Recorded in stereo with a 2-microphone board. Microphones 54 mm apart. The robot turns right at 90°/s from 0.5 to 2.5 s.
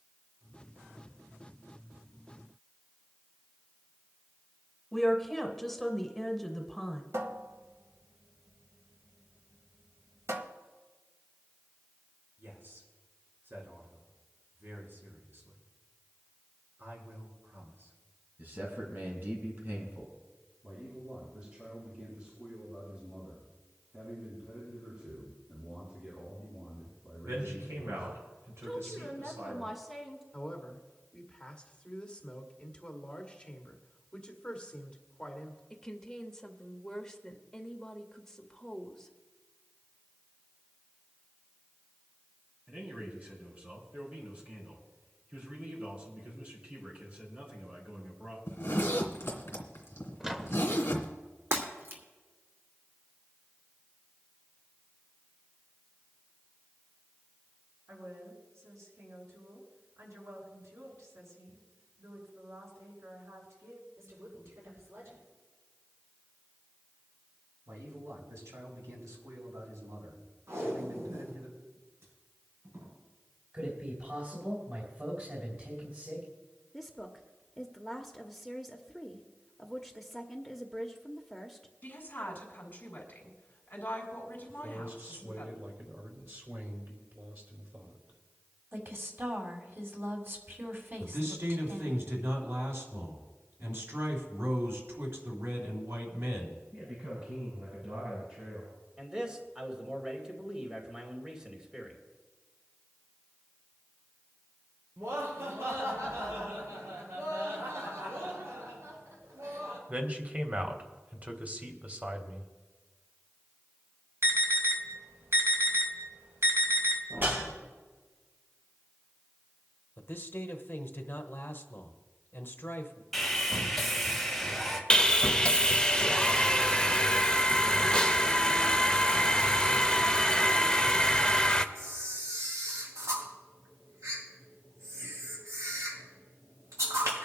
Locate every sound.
4.9 s a woman speaking: 5° left (ahead or behind), 1.2 m
7.1 s a cupboard door: 60° right (ahead or behind), 1.1 m
12.4 s a man speaking: 45° right (ahead or behind), 4.5 m
18.4 s a man speaking: 40° right (ahead or behind), 5 m
20.6 s a man speaking: 25° right (ahead or behind), 6 m
27.2 s a man speaking: 55° right (ahead or behind), 6.5 m
28.6 s a woman speaking: centre (ahead or behind), 3 m
30.3 s a man speaking: 20° left (ahead or behind), 1.5 m
35.7 s a woman speaking: 15° left (ahead or behind), 1.0 m
42.7 s a man speaking: 25° right (ahead or behind), 4.5 m
48.5 s a zipper: 55° left (ahead or behind), 2.5 m
50.2 s a microwave: 5° right (ahead or behind), 0.8 m
51.5 s breaking glass: 50° right (ahead or behind), 2.5 m
57.9 s a woman speaking: 65° right (ahead or behind), 5.5 m
64.0 s a woman speaking: 60° right (ahead or behind), 7 m
67.7 s a man speaking: 75° right (ahead or behind), 5 m
70.5 s tape being pulled: 65° right (ahead or behind), 7 m
73.5 s a man speaking: 35° right (ahead or behind), 2.5 m
76.7 s a woman speaking: centre (ahead or behind), 0.8 m
81.8 s a woman speaking: 40° left (ahead or behind), 3 m
84.5 s a man speaking: 45° right (ahead or behind), 4 m
88.7 s a woman speaking: 45° right (ahead or behind), 3 m
91.0 s a man speaking: 55° right (ahead or behind), 4 m
96.7 s a man speaking: 20° right (ahead or behind), 6.5 m
99.0 s a man speaking: 15° right (ahead or behind), 2 m
105.0 s laughter: 70° right (ahead or behind), 6 m
109.9 s a man speaking: 30° right (ahead or behind), 1.4 m
114.2 s an alarm: 60° right (ahead or behind), 3 m
117.1 s a whoosh: 45° right (ahead or behind), 5.5 m
120.0 s a man speaking: 45° left (ahead or behind), 1.2 m
123.1 s sawing: 5° left (ahead or behind), 2 m
124.9 s sawing: 15° left (ahead or behind), 0.6 m
131.8 s a camera shutter: 80° right, 6.5 m